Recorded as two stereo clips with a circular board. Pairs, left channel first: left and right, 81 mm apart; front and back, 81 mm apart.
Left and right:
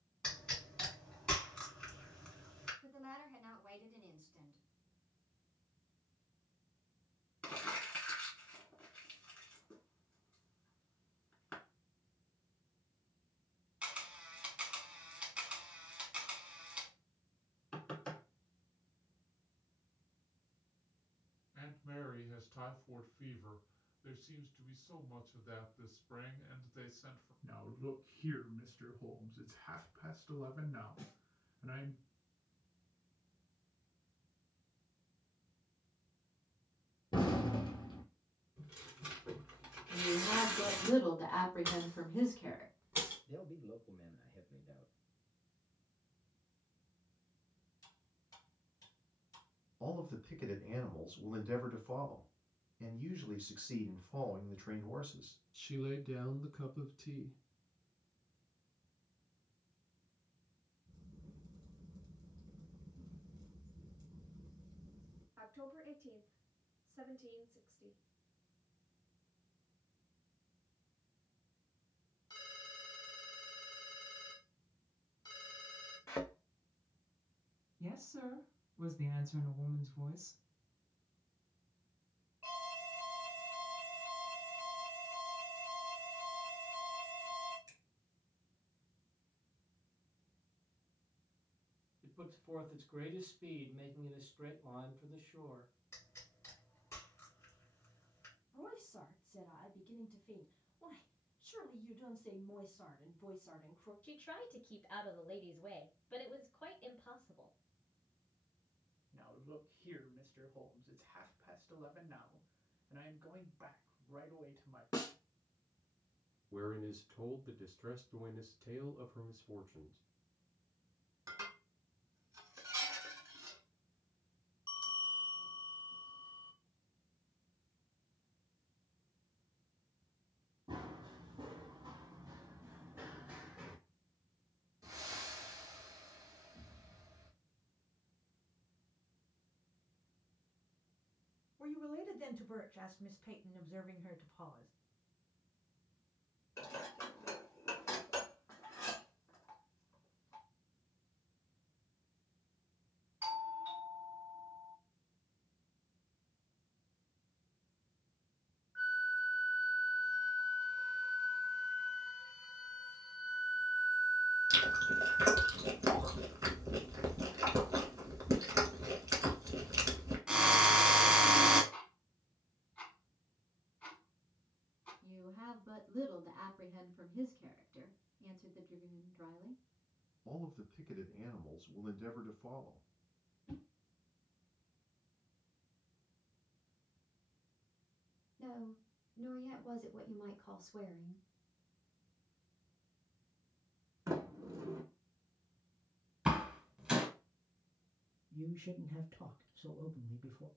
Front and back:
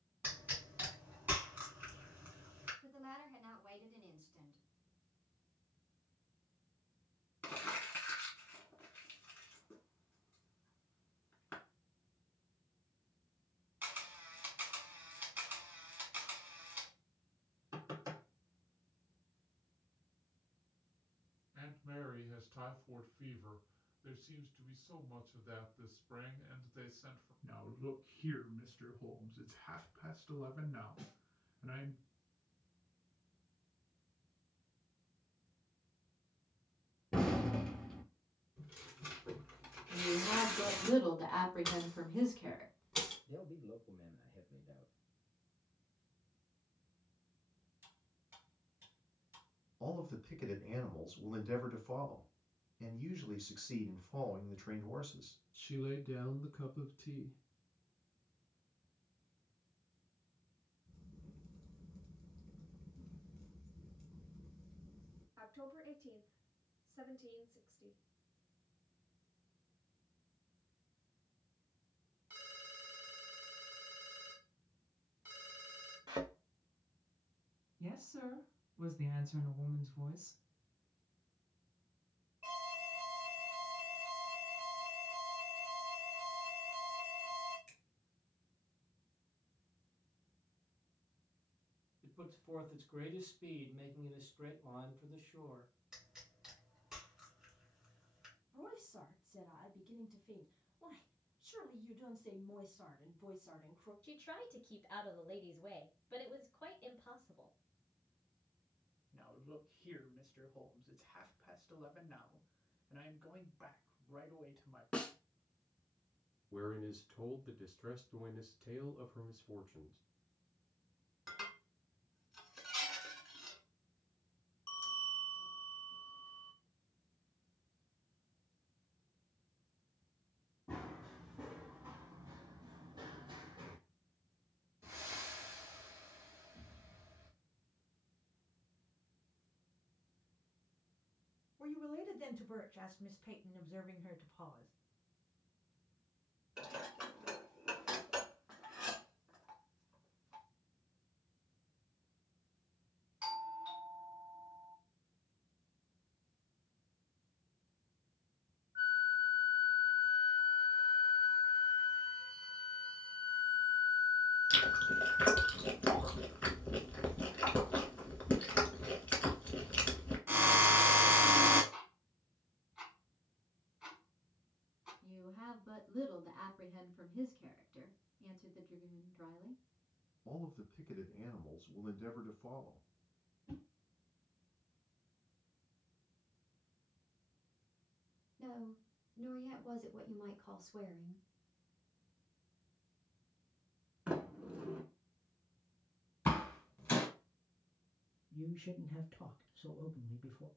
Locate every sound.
0.2 s a pop: 155° left, 1.2 m
2.8 s a woman speaking: 135° right, 1.2 m
7.4 s crumpling: 40° left, 1.4 m
13.8 s a camera shutter: 145° right, 0.7 m
17.7 s knocking: 165° left, 1.1 m
21.5 s a man speaking: 135° left, 2 m
27.4 s a man speaking: 120° right, 1.9 m
31.0 s a snare drum: 115° left, 1.5 m
37.1 s an explosion: 85° left, 0.8 m
38.6 s tearing paper: 155° right, 1.9 m
39.9 s a woman speaking: 95° left, 1.6 m
41.6 s a pop: 80° right, 0.7 m
43.3 s a man speaking: 165° left, 1.5 m
47.8 s cutlery clinking: 125° left, 1.8 m
49.8 s a man speaking: 90° right, 1.1 m
55.5 s a woman speaking: 5° left, 1.1 m
60.9 s a crack: 85° right, 1.5 m
65.4 s a woman speaking: 140° right, 1.7 m
72.3 s a ringtone: 115° left, 1.5 m
76.1 s a thud: 145° left, 0.7 m
77.8 s a woman speaking: 125° right, 2.0 m
82.4 s an alarm: 145° right, 1.4 m
87.7 s a finger snap: 85° right, 1.5 m
92.0 s a man speaking: 135° right, 1.2 m
95.9 s a pop: 105° left, 1.3 m
98.5 s a woman speaking: 110° left, 1.2 m
104.0 s a woman speaking: 50° left, 1.2 m
109.1 s a man speaking: 100° right, 1.1 m
114.9 s a snare drum: 75° left, 0.6 m
116.5 s a man speaking: 100° right, 1.4 m
121.3 s dishes clattering: 95° right, 0.9 m
124.7 s a bell: 65° left, 0.8 m
130.7 s running footsteps: 75° right, 1.0 m; by 133.8 s 170° right, 1.2 m
134.8 s breathing: 130° right, 1.0 m
141.6 s a woman speaking: 50° left, 1.1 m
146.6 s dishes clattering: 105° left, 1.1 m
153.2 s a doorbell: 125° right, 1.6 m
158.8 s a flute: 175° right, 1.8 m
164.5 s chewing: 65° right, 0.7 m
170.3 s a drill: 155° right, 0.6 m
171.7 s ticking: 120° left, 0.8 m
175.0 s a woman speaking: 105° right, 1.8 m
180.2 s a man speaking: 15° right, 1.1 m
183.5 s a whoosh: 155° left, 1.8 m
188.4 s a woman speaking: 90° left, 1.0 m
194.1 s a sliding door: 110° right, 0.7 m
196.2 s a door slam: 25° right, 0.9 m
198.3 s a man speaking: 100° right, 1.7 m